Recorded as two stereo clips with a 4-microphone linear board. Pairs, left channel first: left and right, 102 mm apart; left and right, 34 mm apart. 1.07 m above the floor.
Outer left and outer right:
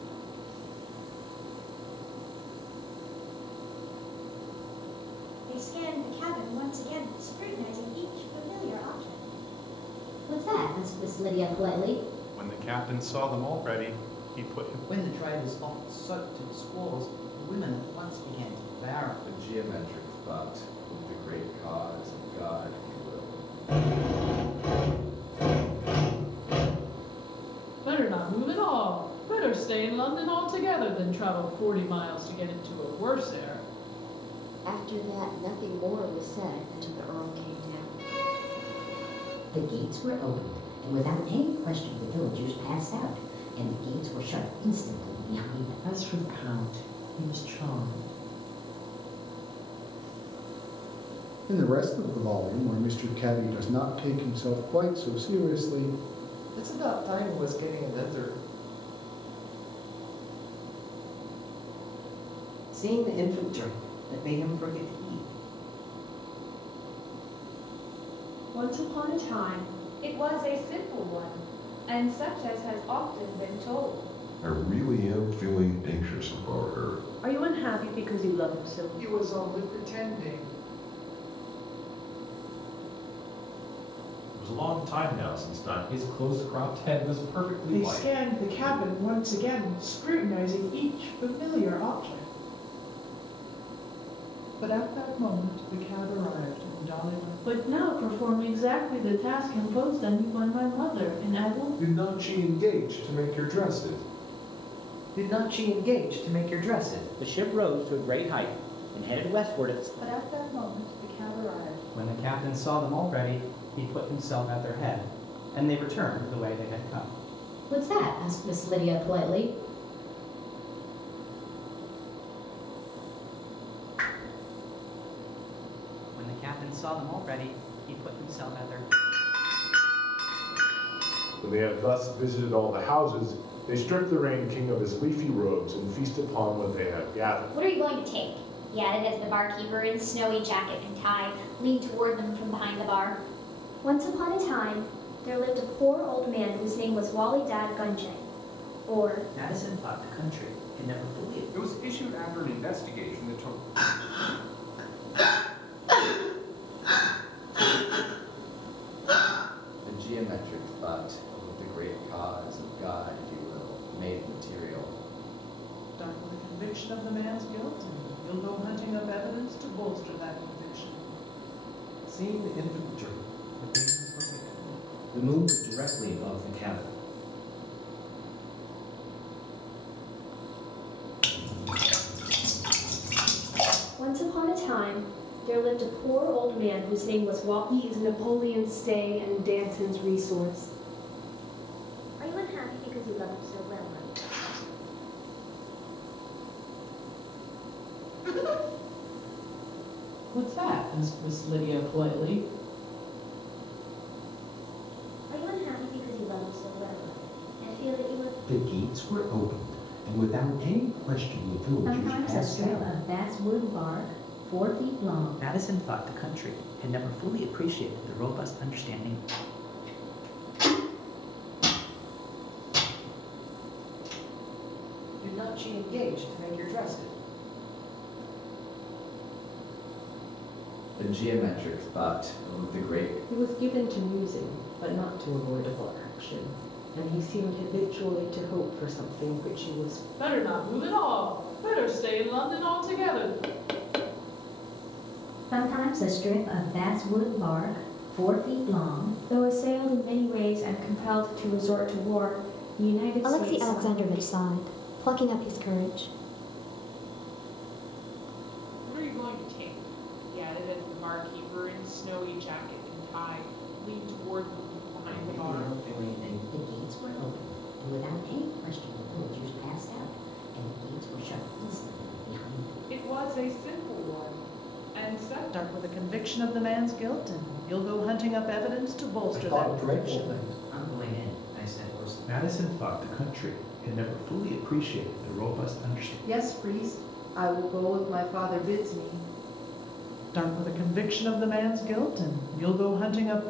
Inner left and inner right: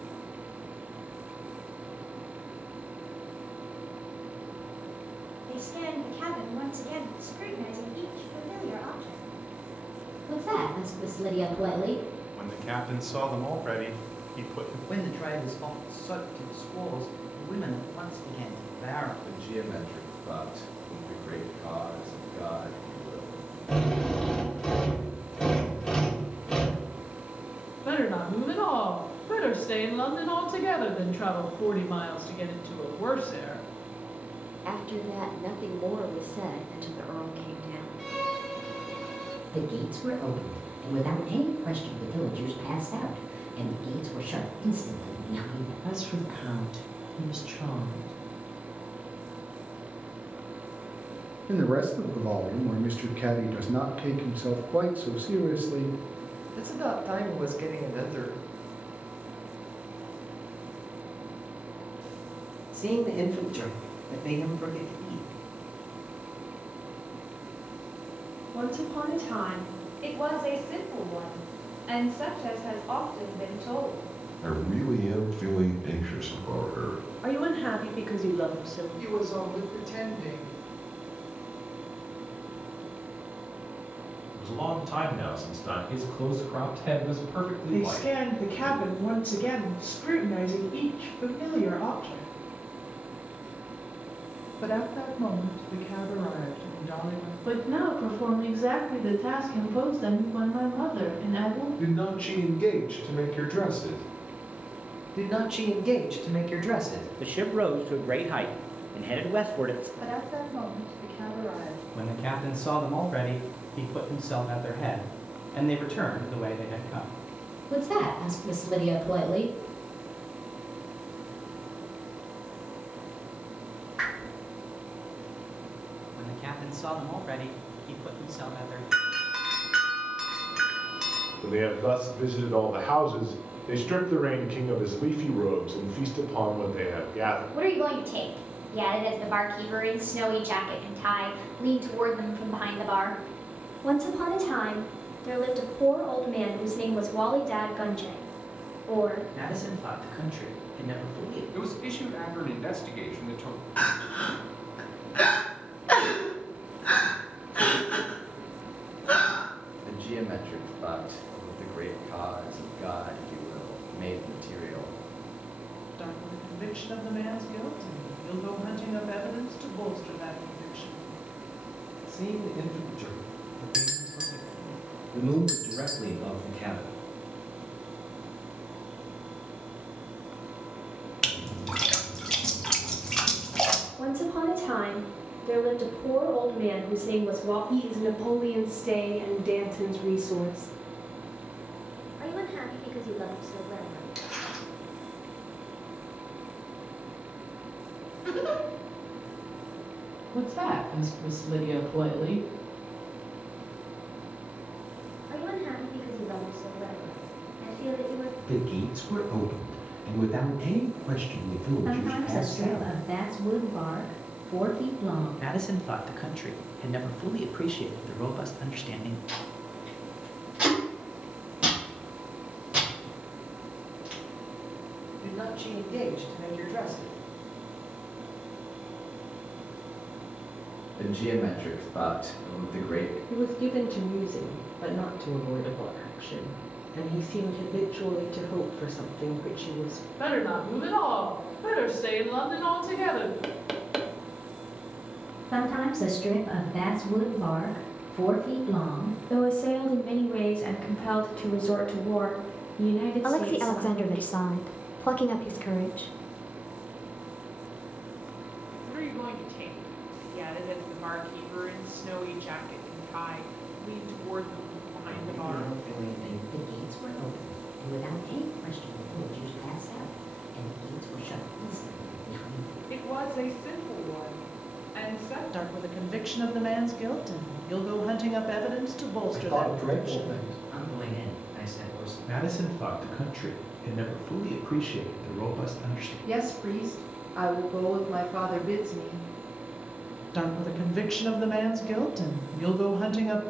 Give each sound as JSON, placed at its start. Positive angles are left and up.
{"t": 5.5, "sound": "a woman speaking", "side_deg": -70, "distance_m": 1.2}
{"t": 10.3, "sound": "a woman speaking", "side_deg": -40, "distance_m": 1.4}
{"t": 12.4, "sound": "a man speaking", "side_deg": -5, "distance_m": 0.7}
{"t": 14.9, "sound": "a man speaking", "side_deg": 55, "distance_m": 0.9}
{"t": 19.2, "sound": "a man speaking", "side_deg": -30, "distance_m": 0.8}
{"t": 23.7, "sound": "a drill", "side_deg": 20, "distance_m": 1.2}
{"t": 27.9, "sound": "a woman speaking", "side_deg": 55, "distance_m": 0.8}
{"t": 34.6, "sound": "a woman speaking", "side_deg": -45, "distance_m": 0.7}
{"t": 38.0, "sound": "a violin", "side_deg": 0, "distance_m": 1.1}
{"t": 39.5, "sound": "a man speaking", "side_deg": -45, "distance_m": 1.3}
{"t": 45.8, "sound": "a woman speaking", "side_deg": -20, "distance_m": 1.1}
{"t": 51.5, "sound": "a man speaking", "side_deg": -50, "distance_m": 0.7}
{"t": 56.6, "sound": "a woman speaking", "side_deg": -50, "distance_m": 0.7}
{"t": 62.7, "sound": "a man speaking", "side_deg": -40, "distance_m": 1.8}
{"t": 68.5, "sound": "a woman speaking", "side_deg": -60, "distance_m": 1.3}
{"t": 70.0, "sound": "a woman speaking", "side_deg": -50, "distance_m": 2.5}
{"t": 74.4, "sound": "a man speaking", "side_deg": 5, "distance_m": 0.8}
{"t": 77.2, "sound": "a woman speaking", "side_deg": 10, "distance_m": 0.8}
{"t": 79.0, "sound": "a woman speaking", "side_deg": 5, "distance_m": 1.5}
{"t": 84.4, "sound": "a man speaking", "side_deg": -5, "distance_m": 2.0}
{"t": 85.9, "sound": "a man speaking", "side_deg": -45, "distance_m": 2.5}
{"t": 87.7, "sound": "a woman speaking", "side_deg": 50, "distance_m": 1.1}
{"t": 94.6, "sound": "a woman speaking", "side_deg": 70, "distance_m": 0.7}
{"t": 97.5, "sound": "a woman speaking", "side_deg": -70, "distance_m": 1.3}
{"t": 101.8, "sound": "a man speaking", "side_deg": 40, "distance_m": 1.3}
{"t": 105.2, "sound": "a man speaking", "side_deg": -15, "distance_m": 1.1}
{"t": 107.2, "sound": "a man speaking", "side_deg": -45, "distance_m": 0.5}
{"t": 110.0, "sound": "a woman speaking", "side_deg": -65, "distance_m": 1.4}
{"t": 112.0, "sound": "a man speaking", "side_deg": 30, "distance_m": 0.6}
{"t": 117.7, "sound": "a woman speaking", "side_deg": -5, "distance_m": 1.1}
{"t": 124.0, "sound": "a whoosh", "side_deg": -10, "distance_m": 1.8}
{"t": 126.2, "sound": "a man speaking", "side_deg": -10, "distance_m": 0.7}
{"t": 128.9, "sound": "a doorbell", "side_deg": -15, "distance_m": 0.7}
{"t": 131.4, "sound": "a man speaking", "side_deg": -35, "distance_m": 0.9}
{"t": 137.5, "sound": "a woman speaking", "side_deg": -70, "distance_m": 1.1}
{"t": 143.8, "sound": "a woman speaking", "side_deg": 20, "distance_m": 1.2}
{"t": 149.3, "sound": "a man speaking", "side_deg": -35, "distance_m": 2.0}
{"t": 151.5, "sound": "a man speaking", "side_deg": 25, "distance_m": 1.0}
{"t": 153.8, "sound": "crying", "side_deg": 45, "distance_m": 0.7}
{"t": 159.8, "sound": "a man speaking", "side_deg": -45, "distance_m": 0.7}
{"t": 166.0, "sound": "a woman speaking", "side_deg": 35, "distance_m": 1.0}
{"t": 172.1, "sound": "a man speaking", "side_deg": 5, "distance_m": 0.6}
{"t": 173.7, "sound": "a bell", "side_deg": -25, "distance_m": 0.9}
{"t": 175.1, "sound": "a man speaking", "side_deg": -25, "distance_m": 1.2}
{"t": 181.2, "sound": "a splash", "side_deg": 15, "distance_m": 0.7}
{"t": 184.0, "sound": "a woman speaking", "side_deg": -70, "distance_m": 1.5}
{"t": 187.7, "sound": "a woman speaking", "side_deg": -30, "distance_m": 1.4}
{"t": 192.2, "sound": "a woman speaking", "side_deg": -15, "distance_m": 1.1}
{"t": 194.2, "sound": "crumpling", "side_deg": -20, "distance_m": 1.5}
{"t": 198.2, "sound": "a giggle", "side_deg": 30, "distance_m": 1.5}
{"t": 200.3, "sound": "a woman speaking", "side_deg": -70, "distance_m": 1.0}
{"t": 205.3, "sound": "a woman speaking", "side_deg": -80, "distance_m": 1.6}
{"t": 208.4, "sound": "a man speaking", "side_deg": -45, "distance_m": 2.0}
{"t": 211.8, "sound": "a woman speaking", "side_deg": -30, "distance_m": 0.7}
{"t": 215.4, "sound": "a man speaking", "side_deg": 25, "distance_m": 0.7}
{"t": 219.3, "sound": "tape being pulled", "side_deg": -40, "distance_m": 2.0}
{"t": 225.2, "sound": "a man speaking", "side_deg": -60, "distance_m": 1.8}
{"t": 231.0, "sound": "a man speaking", "side_deg": 75, "distance_m": 1.0}
{"t": 233.3, "sound": "a woman speaking", "side_deg": 70, "distance_m": 1.1}
{"t": 240.2, "sound": "a woman speaking", "side_deg": 80, "distance_m": 1.4}
{"t": 243.4, "sound": "knocking", "side_deg": -10, "distance_m": 0.5}
{"t": 245.5, "sound": "a woman speaking", "side_deg": 5, "distance_m": 1.1}
{"t": 249.3, "sound": "a woman speaking", "side_deg": 40, "distance_m": 0.8}
{"t": 253.2, "sound": "a woman speaking", "side_deg": 55, "distance_m": 0.5}
{"t": 258.9, "sound": "a woman speaking", "side_deg": -60, "distance_m": 0.7}
{"t": 265.1, "sound": "a man speaking", "side_deg": 10, "distance_m": 1.2}
{"t": 266.4, "sound": "a man speaking", "side_deg": 50, "distance_m": 1.2}
{"t": 272.9, "sound": "a woman speaking", "side_deg": 80, "distance_m": 1.3}
{"t": 275.5, "sound": "a woman speaking", "side_deg": -5, "distance_m": 0.7}
{"t": 279.3, "sound": "a man speaking", "side_deg": -45, "distance_m": 1.7}
{"t": 280.7, "sound": "a man speaking", "side_deg": -20, "distance_m": 1.6}
{"t": 282.3, "sound": "a man speaking", "side_deg": 10, "distance_m": 0.7}
{"t": 286.3, "sound": "a woman speaking", "side_deg": -30, "distance_m": 0.7}
{"t": 290.3, "sound": "a woman speaking", "side_deg": 15, "distance_m": 0.6}